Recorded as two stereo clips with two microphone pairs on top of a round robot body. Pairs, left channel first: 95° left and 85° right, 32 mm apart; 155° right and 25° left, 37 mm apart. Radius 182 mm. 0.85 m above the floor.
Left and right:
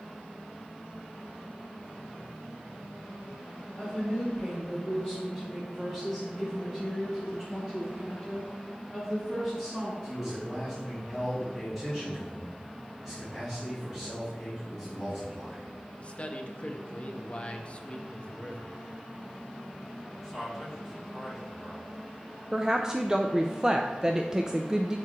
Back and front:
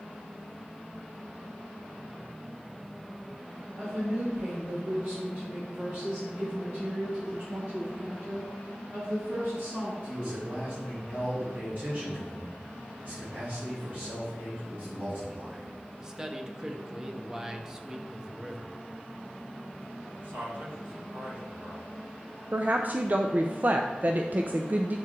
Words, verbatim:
Of the new paper books to make verses and give material to the twentieth canto of the first psalm. He was at last being held to pay attention to him. His capacity for self-hate was multiplied. He studied critically the wide sweep of the river. Perhaps you don't reflect that it takes a good deal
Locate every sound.
3.8 s a woman speaking: 5° right, 3 m; by 9.9 s 5° left, 6.5 m
10.0 s a man speaking: 10° right, 3.5 m
16.0 s a man speaking: 85° left, 1.0 m
20.2 s a man speaking: 5° right, 3 m
22.5 s a woman speaking: 20° right, 0.6 m